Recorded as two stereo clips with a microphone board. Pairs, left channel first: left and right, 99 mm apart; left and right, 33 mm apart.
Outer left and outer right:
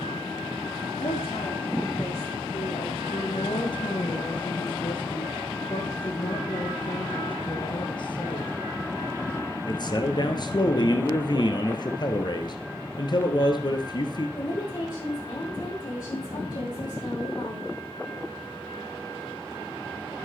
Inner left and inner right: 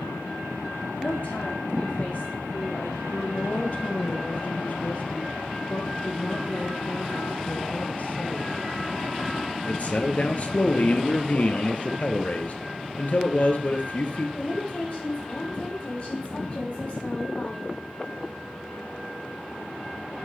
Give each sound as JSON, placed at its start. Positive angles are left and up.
{"t": 1.0, "sound": "a woman speaking", "side_deg": 70, "distance_m": 5.5}
{"t": 3.1, "sound": "a woman speaking", "side_deg": 55, "distance_m": 2.5}
{"t": 9.7, "sound": "a man speaking", "side_deg": 50, "distance_m": 1.6}
{"t": 14.4, "sound": "a woman speaking", "side_deg": 45, "distance_m": 7.0}